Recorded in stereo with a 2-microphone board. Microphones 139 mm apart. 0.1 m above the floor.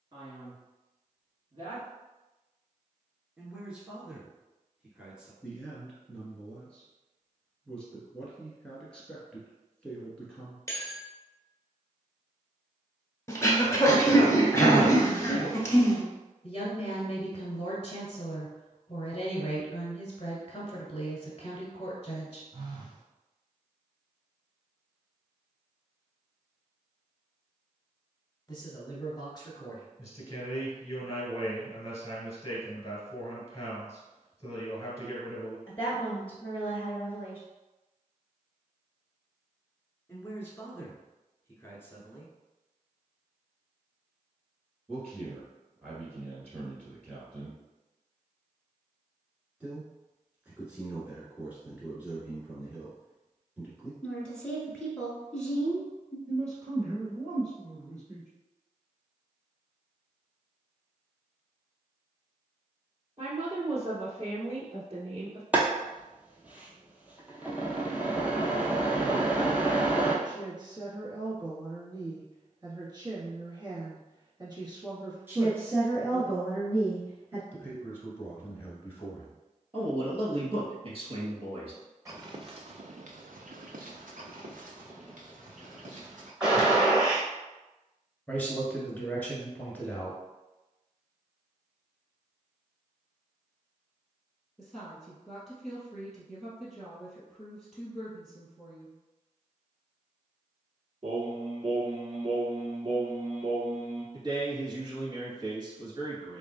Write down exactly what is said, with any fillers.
ion. That And where is father? He cried The suddenly. end, nonetheless, was that what he had expected failed to come. The young man may become Lord Chancellor, or at any rate earn his bread comfortably as a county court judge. This is a LibriVox recording. Mister Kennedy, you and I weigh, unless I'm mistaken, about four hundred pounds, so that you'll have to get rid of a... At that moment, Marilla had a revelation. And where is father? He cried suddenly. Look here, I began, turning to the captain. Still, I could see no better course than to observe him from the hill, and to glean. In order to save the people, Jean. You must come here at once, Lord Wisbeach. My mother was of a family of the name of... She had set her elbow on her knee and her chin in her hand, and she swung her foot. She had set her elbow on her knee, and... The papers were brought and held before him. Oh, what a lovely book, exclaimed the boys. Bryce looked in the direction pointed out. Besides, you've got to feel free to give up the job if it proves too burdensome for you. Boom, boom, boom, boom, boom. Today, his usually merry face was very grim.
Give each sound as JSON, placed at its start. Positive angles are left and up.
{"t": 0.1, "sound": "a man speaking", "side_deg": -35, "distance_m": 1.9}
{"t": 3.4, "sound": "a man speaking", "side_deg": -5, "distance_m": 1.3}
{"t": 5.4, "sound": "a man speaking", "side_deg": 5, "distance_m": 1.9}
{"t": 10.7, "sound": "a bell", "side_deg": 20, "distance_m": 1.3}
{"t": 13.3, "sound": "throat clearing", "side_deg": 20, "distance_m": 1.1}
{"t": 16.4, "sound": "a woman speaking", "side_deg": 35, "distance_m": 1.3}
{"t": 22.5, "sound": "a phone buzzing", "side_deg": -35, "distance_m": 1.0}
{"t": 28.5, "sound": "a man speaking", "side_deg": 30, "distance_m": 1.3}
{"t": 30.0, "sound": "a man speaking", "side_deg": 20, "distance_m": 1.7}
{"t": 35.7, "sound": "a woman speaking", "side_deg": 15, "distance_m": 1.2}
{"t": 40.1, "sound": "a man speaking", "side_deg": 15, "distance_m": 1.1}
{"t": 44.9, "sound": "a man speaking", "side_deg": -10, "distance_m": 1.6}
{"t": 49.6, "sound": "a man speaking", "side_deg": -10, "distance_m": 1.7}
{"t": 54.0, "sound": "a woman speaking", "side_deg": 5, "distance_m": 1.3}
{"t": 56.3, "sound": "a man speaking", "side_deg": -25, "distance_m": 1.3}
{"t": 63.2, "sound": "a woman speaking", "side_deg": -45, "distance_m": 1.5}
{"t": 65.5, "sound": "boiling", "side_deg": -10, "distance_m": 0.9}
{"t": 70.2, "sound": "a woman speaking", "side_deg": -30, "distance_m": 1.8}
{"t": 75.3, "sound": "a woman speaking", "side_deg": -15, "distance_m": 1.6}
{"t": 77.5, "sound": "a man speaking", "side_deg": 20, "distance_m": 1.1}
{"t": 79.7, "sound": "a man speaking", "side_deg": -45, "distance_m": 1.6}
{"t": 82.0, "sound": "footsteps", "side_deg": -25, "distance_m": 0.9}
{"t": 86.4, "sound": "a gunshot", "side_deg": -5, "distance_m": 1.4}
{"t": 88.3, "sound": "a man speaking", "side_deg": 10, "distance_m": 1.2}
{"t": 94.6, "sound": "a woman speaking", "side_deg": 0, "distance_m": 2.0}
{"t": 101.0, "sound": "singing", "side_deg": -40, "distance_m": 1.6}
{"t": 104.1, "sound": "a man speaking", "side_deg": -30, "distance_m": 1.7}